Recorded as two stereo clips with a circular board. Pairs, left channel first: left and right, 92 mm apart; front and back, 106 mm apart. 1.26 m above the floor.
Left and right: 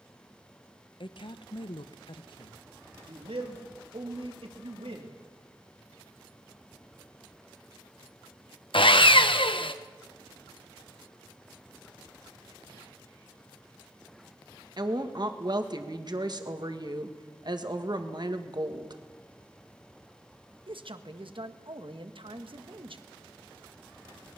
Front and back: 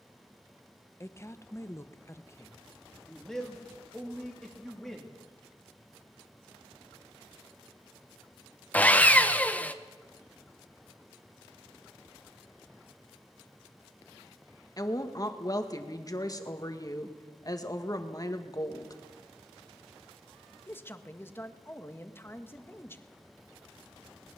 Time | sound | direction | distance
1.0 | a woman speaking | 65° left | 1.0 m
3.1 | a man speaking | 85° right | 2 m
8.7 | sawing | 75° left | 1.0 m
14.8 | a woman speaking | 55° right | 1.9 m
20.7 | a man speaking | 70° right | 1.4 m